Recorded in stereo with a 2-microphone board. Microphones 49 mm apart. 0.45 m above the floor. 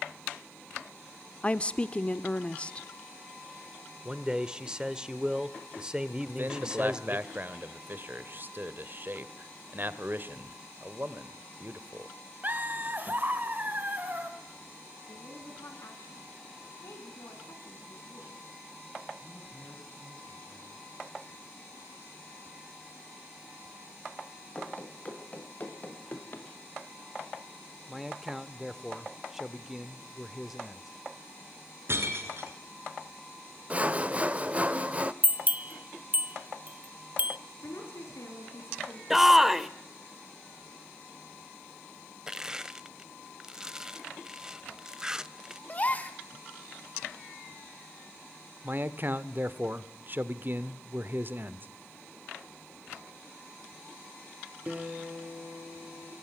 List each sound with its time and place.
1.4 s a woman speaking: 25° left (ahead or behind), 0.8 m
4.0 s a man speaking: 15° right (ahead or behind), 1.2 m
6.3 s a man speaking: 40° right (ahead or behind), 1.4 m
12.4 s laughter: 35° right (ahead or behind), 1.6 m
15.1 s a woman speaking: 65° left (ahead or behind), 4.5 m
19.2 s a man speaking: 35° left (ahead or behind), 4 m
24.6 s running footsteps: 20° left (ahead or behind), 5.5 m; by 26.5 s 40° left (ahead or behind), 4 m
27.9 s a man speaking: 5° right (ahead or behind), 0.9 m
31.9 s breaking glass: 50° right (ahead or behind), 4 m
33.7 s sawing: 25° right (ahead or behind), 0.8 m
35.2 s a bell: 30° right (ahead or behind), 0.6 m
37.6 s a woman speaking: 65° left (ahead or behind), 7 m
39.1 s a shout: 5° right (ahead or behind), 1.3 m
42.3 s crushing: 15° right (ahead or behind), 0.7 m
45.7 s a gasp: 30° left (ahead or behind), 1.6 m
48.6 s a man speaking: 40° right (ahead or behind), 1.1 m
54.7 s a guitar: 20° right (ahead or behind), 4 m